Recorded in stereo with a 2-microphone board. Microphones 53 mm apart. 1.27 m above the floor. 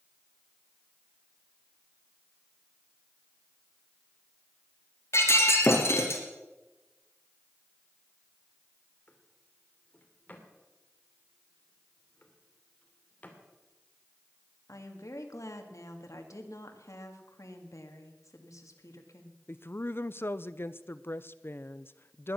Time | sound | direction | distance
5.1 | breaking glass | 60° left (ahead or behind) | 2.5 m
9.1 | a drawer | 35° left (ahead or behind) | 2.5 m
14.7 | a woman speaking | 90° left | 2 m
19.5 | a woman speaking | 45° left (ahead or behind) | 0.6 m